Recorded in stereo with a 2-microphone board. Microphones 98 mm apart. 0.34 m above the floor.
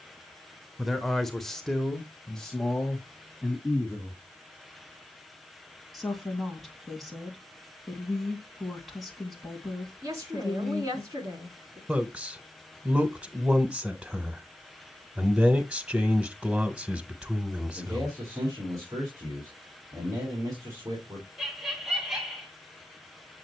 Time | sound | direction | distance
0.8 | a man speaking | centre (ahead or behind) | 1.2 m
5.9 | a woman speaking | centre (ahead or behind) | 3 m
10.0 | a woman speaking | 35° right (ahead or behind) | 3.5 m
11.9 | a man speaking | 10° right (ahead or behind) | 0.9 m
17.8 | a man speaking | 35° right (ahead or behind) | 3.5 m
21.4 | laughter | 5° right (ahead or behind) | 2.5 m